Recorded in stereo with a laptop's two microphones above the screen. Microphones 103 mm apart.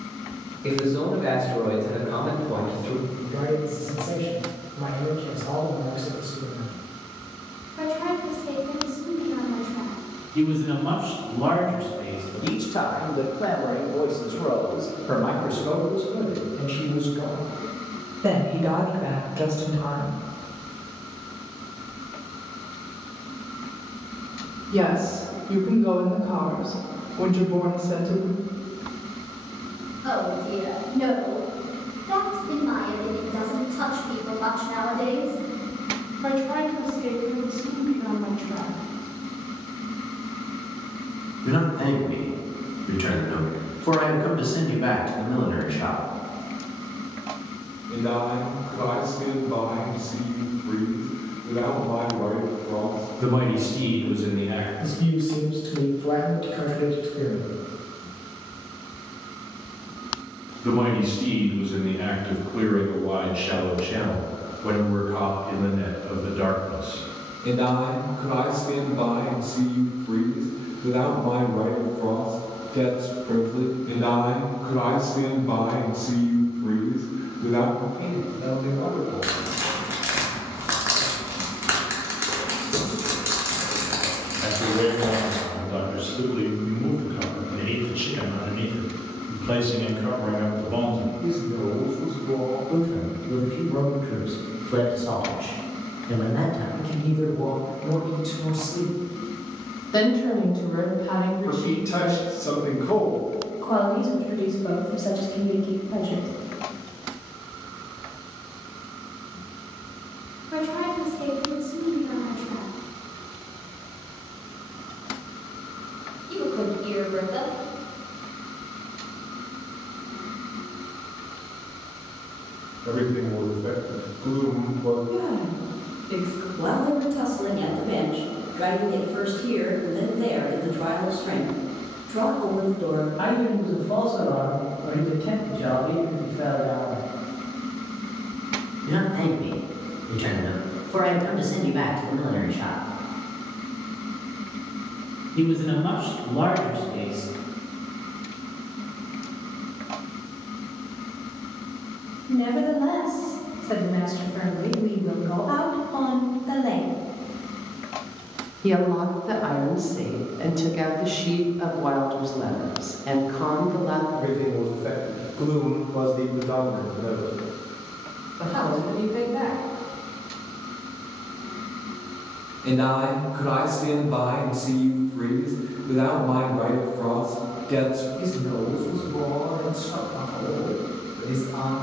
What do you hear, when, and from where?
0.6 s a man speaking: 15° right (ahead or behind), 0.7 m
3.0 s a man speaking: 60° right (ahead or behind), 0.5 m
7.8 s a woman speaking: 5° right (ahead or behind), 0.8 m
10.3 s a man speaking: 25° right (ahead or behind), 1.4 m
12.3 s a man speaking: 40° left (ahead or behind), 0.5 m
15.1 s a man speaking: 15° left (ahead or behind), 0.8 m
18.2 s a woman speaking: 25° right (ahead or behind), 0.8 m
24.7 s a woman speaking: 55° right (ahead or behind), 1.6 m
30.0 s a woman speaking: 10° right (ahead or behind), 1.2 m
36.2 s a woman speaking: 10° right (ahead or behind), 0.8 m
41.5 s a man speaking: 60° left (ahead or behind), 0.9 m
47.9 s a man speaking: 5° left (ahead or behind), 1.1 m
53.2 s a man speaking: 30° right (ahead or behind), 0.6 m
54.8 s a man speaking: 50° left (ahead or behind), 1.0 m
60.6 s a man speaking: 10° right (ahead or behind), 1.1 m
67.4 s a man speaking: 50° right (ahead or behind), 1.5 m
73.9 s a man speaking: 20° left (ahead or behind), 0.7 m
77.8 s a man speaking: 60° left (ahead or behind), 1.4 m
79.2 s tearing paper: 20° right (ahead or behind), 0.5 m
84.4 s a man speaking: 20° right (ahead or behind), 1.4 m
91.2 s a man speaking: 55° right (ahead or behind), 0.6 m
92.7 s a man speaking: 25° right (ahead or behind), 1.6 m
96.7 s a man speaking: 5° left (ahead or behind), 0.9 m
99.9 s a woman speaking: 45° left (ahead or behind), 0.7 m
101.5 s a man speaking: 30° left (ahead or behind), 0.8 m
103.5 s a woman speaking: 40° left (ahead or behind), 0.9 m
110.5 s a woman speaking: 25° right (ahead or behind), 1.3 m
116.3 s a woman speaking: 5° left (ahead or behind), 0.9 m
122.8 s a man speaking: 50° right (ahead or behind), 1.7 m
125.1 s a woman speaking: 50° right (ahead or behind), 1.5 m
126.6 s a woman speaking: 70° right (ahead or behind), 1.2 m
133.2 s a man speaking: 55° left (ahead or behind), 0.8 m
138.9 s a man speaking: 55° right (ahead or behind), 1.8 m
145.3 s a man speaking: 35° left (ahead or behind), 0.9 m
152.3 s a woman speaking: 35° left (ahead or behind), 0.9 m
158.6 s a woman speaking: centre (ahead or behind), 0.5 m
164.1 s a man speaking: 25° right (ahead or behind), 0.9 m
168.4 s a man speaking: 20° right (ahead or behind), 1.3 m
172.6 s a man speaking: centre (ahead or behind), 1.0 m
178.2 s a man speaking: 50° left (ahead or behind), 1.4 m